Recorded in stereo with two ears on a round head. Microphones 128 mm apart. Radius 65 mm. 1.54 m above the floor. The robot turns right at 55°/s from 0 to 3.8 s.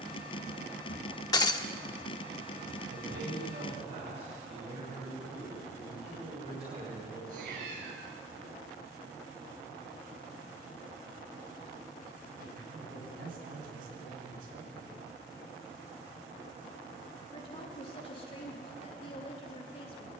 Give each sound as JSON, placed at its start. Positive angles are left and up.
{"t": 1.3, "sound": "breaking glass", "side_deg": 30, "distance_m": 1.2}
{"t": 2.9, "sound": "a man speaking", "azimuth_deg": -90, "distance_m": 7.0}
{"t": 7.3, "sound": "a cat meowing", "side_deg": -60, "distance_m": 8.0}
{"t": 12.4, "sound": "a man speaking", "side_deg": -60, "distance_m": 9.0}
{"t": 17.3, "sound": "a woman speaking", "side_deg": 35, "distance_m": 3.0}